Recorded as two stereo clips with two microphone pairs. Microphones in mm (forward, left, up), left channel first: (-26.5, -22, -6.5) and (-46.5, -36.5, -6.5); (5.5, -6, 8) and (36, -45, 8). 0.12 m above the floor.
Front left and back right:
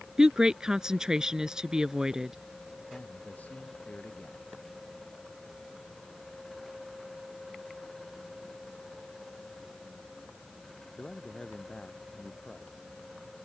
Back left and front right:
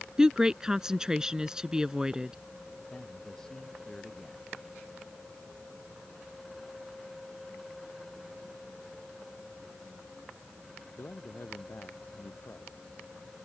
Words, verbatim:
Too great concentration is to be avoided. And the scene cleared again. She wanted to have him back, and he tried.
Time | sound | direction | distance
0.2 | a woman speaking | 115° right | ?
2.9 | a man speaking | 50° left | ?
11.0 | a man speaking | 90° left | ?